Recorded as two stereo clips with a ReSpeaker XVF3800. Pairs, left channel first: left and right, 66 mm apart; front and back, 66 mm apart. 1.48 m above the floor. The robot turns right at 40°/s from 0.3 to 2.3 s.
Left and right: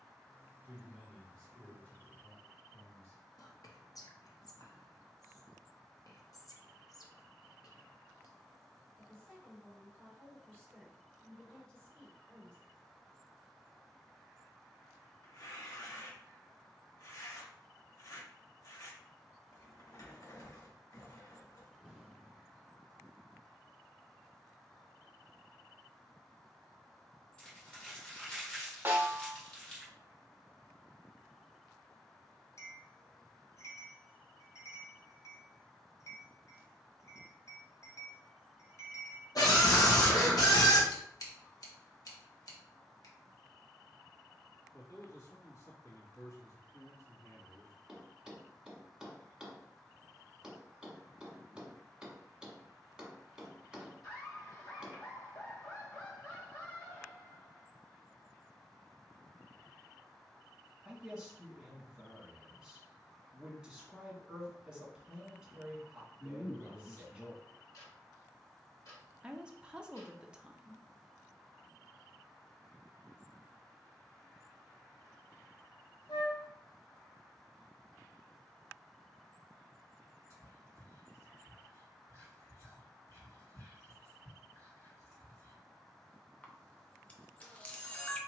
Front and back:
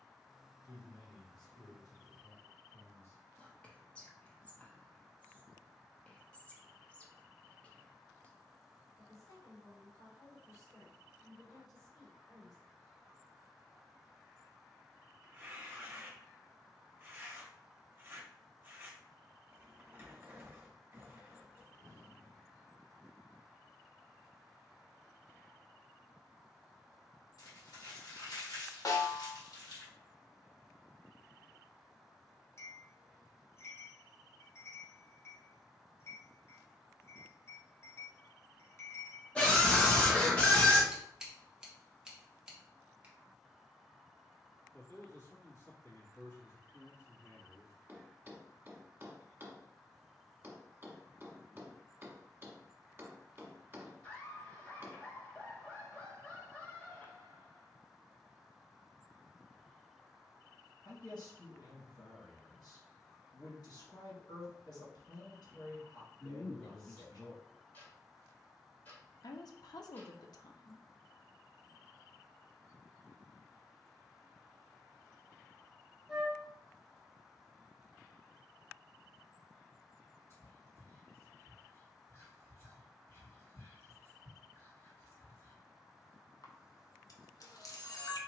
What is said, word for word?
Look into its eyes. It sees like you. The second woman caught hold of her skirt and began to speak earnestly. But there was a certain something in Bertha's appearance and manners I guess you Antharians would describe Earth as a planetary hotbed, wouldn't say? I was puzzled at the time.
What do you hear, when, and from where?
0.6 s a man speaking: 10° right, 2 m; by 3.2 s 55° left, 2 m
3.4 s whispering: 70° left, 0.8 m
9.0 s a woman speaking: 15° left, 1.9 m
15.2 s tearing paper: 120° left, 1.2 m
21.8 s an explosion: 10° left, 1.6 m
27.4 s crumpling: 10° left, 1.8 m
28.9 s a snare drum: 30° right, 0.7 m
32.6 s a bell: 45° left, 0.7 m
39.4 s a scream: 70° left, 0.9 m
40.9 s scissors: 100° left, 1.1 m
43.0 s a finger snap: 110° left, 1.1 m
44.7 s a man speaking: 50° left, 1.8 m
47.9 s a thud: 160° right, 1.1 m
54.0 s laughter: 70° left, 1.9 m
60.9 s a man speaking: 5° right, 2.0 m
66.2 s a man speaking: 65° left, 2.0 m
67.7 s ticking: 60° left, 2 m
69.2 s a woman speaking: 15° right, 0.6 m
76.1 s a flute: 95° left, 1.0 m
80.3 s whispering: 50° left, 2.5 m
86.4 s a camera shutter: 20° left, 0.7 m